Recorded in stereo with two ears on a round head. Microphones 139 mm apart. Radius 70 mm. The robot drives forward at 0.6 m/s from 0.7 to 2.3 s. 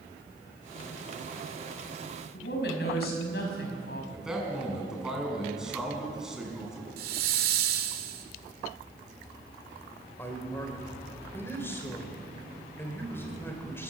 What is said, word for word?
The woman noticed nothing. At that moment, the violin sounded the signal for... Are you Martin? It is so. And here was a fact which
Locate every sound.
2.3 s a woman speaking: 70° left (ahead or behind), 5.5 m
4.1 s a man speaking: 5° right (ahead or behind), 6.5 m
7.0 s a hiss: 65° right (ahead or behind), 2.5 m
10.2 s a man speaking: 15° left (ahead or behind), 4 m